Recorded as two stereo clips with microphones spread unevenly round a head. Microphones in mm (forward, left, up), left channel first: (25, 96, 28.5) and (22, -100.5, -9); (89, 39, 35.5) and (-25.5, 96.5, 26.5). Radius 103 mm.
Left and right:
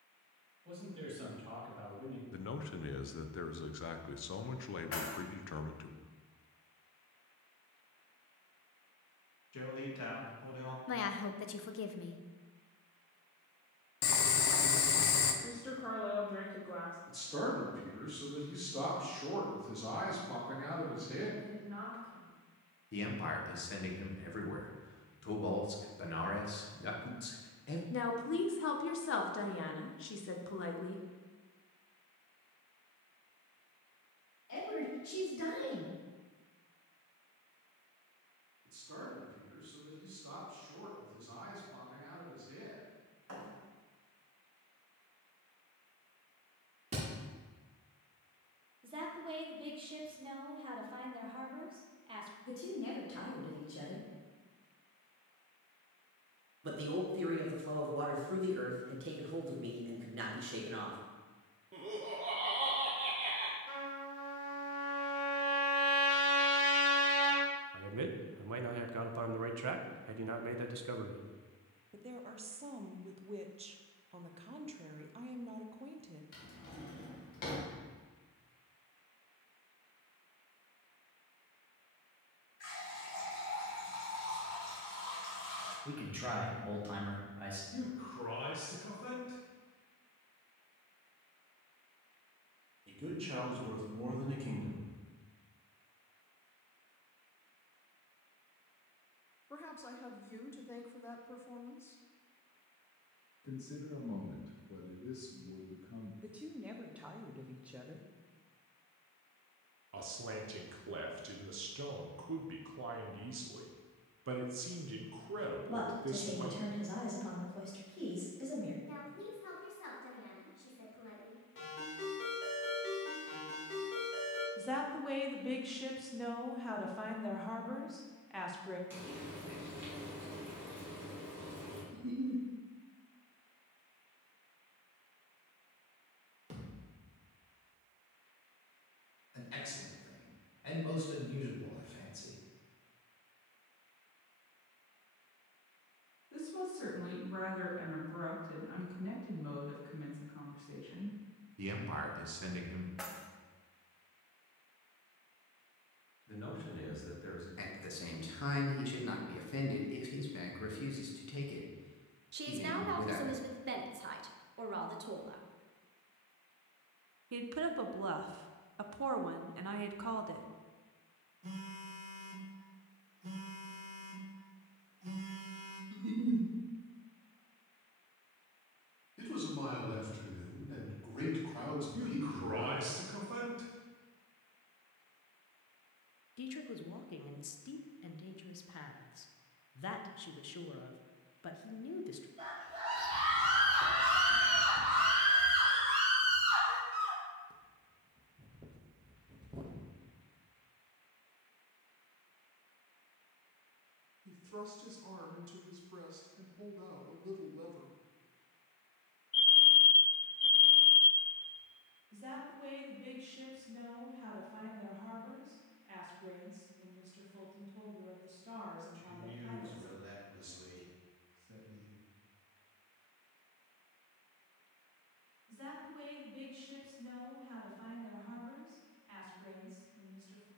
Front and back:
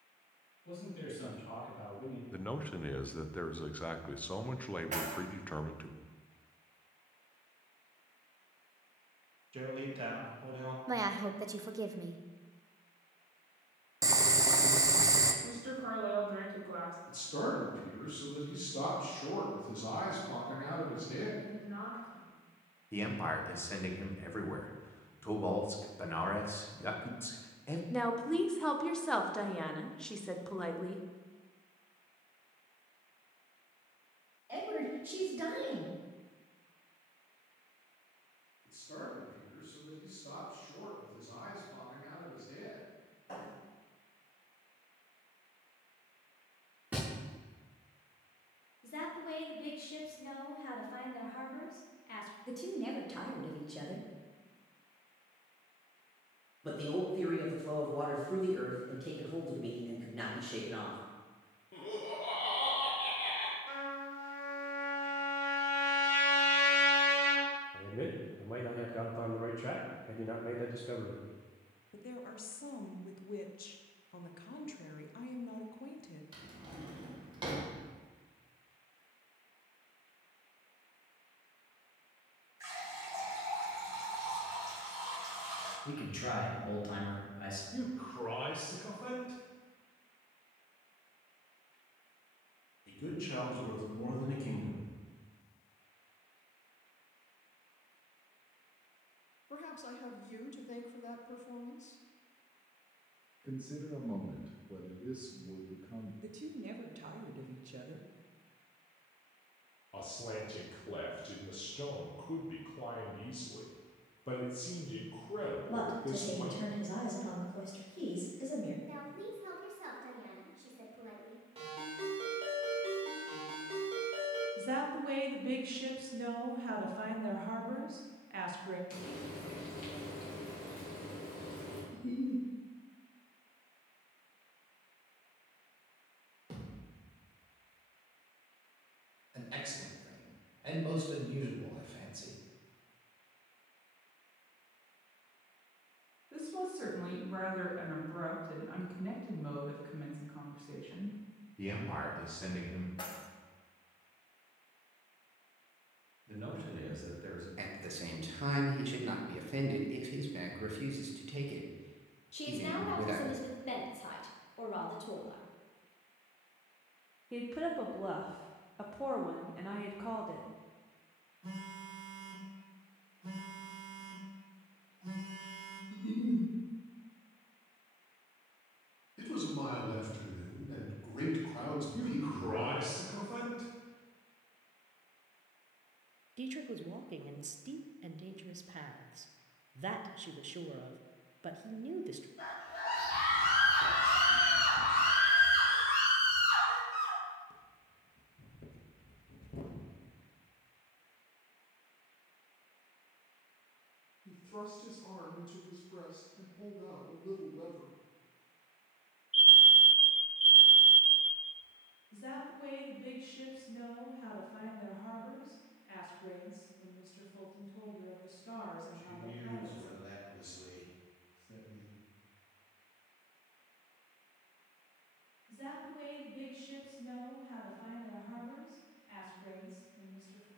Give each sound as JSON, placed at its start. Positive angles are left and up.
{"t": 0.7, "sound": "a man speaking", "azimuth_deg": -25, "distance_m": 2.5}
{"t": 2.3, "sound": "a man speaking", "azimuth_deg": 55, "distance_m": 0.6}
{"t": 4.9, "sound": "keys jangling", "azimuth_deg": 120, "distance_m": 1.0}
{"t": 9.5, "sound": "a man speaking", "azimuth_deg": 105, "distance_m": 1.6}
{"t": 10.9, "sound": "a woman speaking", "azimuth_deg": 85, "distance_m": 0.5}
{"t": 14.0, "sound": "boiling", "azimuth_deg": 90, "distance_m": 0.6}
{"t": 15.4, "sound": "a woman speaking", "azimuth_deg": 175, "distance_m": 0.7}
{"t": 17.1, "sound": "a man speaking", "azimuth_deg": -5, "distance_m": 2.5}
{"t": 21.4, "sound": "a woman speaking", "azimuth_deg": -55, "distance_m": 2.5}
{"t": 22.9, "sound": "a man speaking", "azimuth_deg": 50, "distance_m": 1.1}
{"t": 27.9, "sound": "a woman speaking", "azimuth_deg": 60, "distance_m": 0.8}
{"t": 34.5, "sound": "a woman speaking", "azimuth_deg": 80, "distance_m": 3.0}
{"t": 38.6, "sound": "a man speaking", "azimuth_deg": -70, "distance_m": 2.5}
{"t": 43.3, "sound": "a thud", "azimuth_deg": -80, "distance_m": 2.0}
{"t": 46.9, "sound": "a thud", "azimuth_deg": -130, "distance_m": 1.0}
{"t": 48.8, "sound": "a woman speaking", "azimuth_deg": -25, "distance_m": 1.2}
{"t": 52.5, "sound": "a woman speaking", "azimuth_deg": 60, "distance_m": 1.1}
{"t": 56.6, "sound": "a man speaking", "azimuth_deg": -120, "distance_m": 1.3}
{"t": 61.7, "sound": "laughter", "azimuth_deg": -45, "distance_m": 0.7}
{"t": 63.7, "sound": "a trumpet", "azimuth_deg": 35, "distance_m": 1.5}
{"t": 67.7, "sound": "a man speaking", "azimuth_deg": -100, "distance_m": 0.6}
{"t": 71.9, "sound": "a woman speaking", "azimuth_deg": -35, "distance_m": 0.6}
{"t": 76.3, "sound": "a drawer", "azimuth_deg": 105, "distance_m": 1.5}
{"t": 82.6, "sound": "a running tap", "azimuth_deg": 85, "distance_m": 3.0}
{"t": 85.8, "sound": "a man speaking", "azimuth_deg": -10, "distance_m": 1.8}
{"t": 87.7, "sound": "a man speaking", "azimuth_deg": 55, "distance_m": 1.1}
{"t": 92.9, "sound": "a man speaking", "azimuth_deg": -25, "distance_m": 1.7}
{"t": 99.5, "sound": "a woman speaking", "azimuth_deg": 5, "distance_m": 0.8}
{"t": 103.4, "sound": "a man speaking", "azimuth_deg": 75, "distance_m": 2.5}
{"t": 106.2, "sound": "a woman speaking", "azimuth_deg": -170, "distance_m": 0.6}
{"t": 109.9, "sound": "a man speaking", "azimuth_deg": -85, "distance_m": 0.7}
{"t": 115.7, "sound": "a woman speaking", "azimuth_deg": 0, "distance_m": 2.5}
{"t": 118.8, "sound": "a woman speaking", "azimuth_deg": 120, "distance_m": 1.5}
{"t": 121.5, "sound": "a ringtone", "azimuth_deg": 105, "distance_m": 2.0}
{"t": 124.6, "sound": "a woman speaking", "azimuth_deg": 180, "distance_m": 0.7}
{"t": 128.9, "sound": "frying", "azimuth_deg": -10, "distance_m": 2.0}
{"t": 131.9, "sound": "a giggle", "azimuth_deg": -65, "distance_m": 2.0}
{"t": 136.5, "sound": "a thud", "azimuth_deg": -150, "distance_m": 1.3}
{"t": 139.3, "sound": "a man speaking", "azimuth_deg": 95, "distance_m": 2.5}
{"t": 146.3, "sound": "a woman speaking", "azimuth_deg": 75, "distance_m": 2.5}
{"t": 151.6, "sound": "a man speaking", "azimuth_deg": -110, "distance_m": 0.9}
{"t": 153.0, "sound": "keys jangling", "azimuth_deg": 10, "distance_m": 0.7}
{"t": 156.3, "sound": "a man speaking", "azimuth_deg": 125, "distance_m": 1.5}
{"t": 157.6, "sound": "a man speaking", "azimuth_deg": 115, "distance_m": 1.0}
{"t": 162.3, "sound": "a woman speaking", "azimuth_deg": -70, "distance_m": 0.7}
{"t": 167.3, "sound": "a woman speaking", "azimuth_deg": -115, "distance_m": 0.5}
{"t": 171.4, "sound": "a phone buzzing", "azimuth_deg": -145, "distance_m": 0.7}
{"t": 175.9, "sound": "a giggle", "azimuth_deg": -50, "distance_m": 0.9}
{"t": 179.2, "sound": "a man speaking", "azimuth_deg": 25, "distance_m": 2.5}
{"t": 181.9, "sound": "a man speaking", "azimuth_deg": -120, "distance_m": 1.4}
{"t": 186.4, "sound": "a woman speaking", "azimuth_deg": 115, "distance_m": 0.5}
{"t": 192.4, "sound": "a scream", "azimuth_deg": -25, "distance_m": 0.9}
{"t": 197.5, "sound": "breathing", "azimuth_deg": -25, "distance_m": 0.6}
{"t": 204.2, "sound": "a woman speaking", "azimuth_deg": -90, "distance_m": 1.2}
{"t": 209.3, "sound": "a fire alarm", "azimuth_deg": 70, "distance_m": 2.5}
{"t": 212.1, "sound": "a woman speaking", "azimuth_deg": -35, "distance_m": 1.8}
{"t": 218.9, "sound": "a man speaking", "azimuth_deg": -65, "distance_m": 2.0}
{"t": 225.5, "sound": "a woman speaking", "azimuth_deg": -65, "distance_m": 2.5}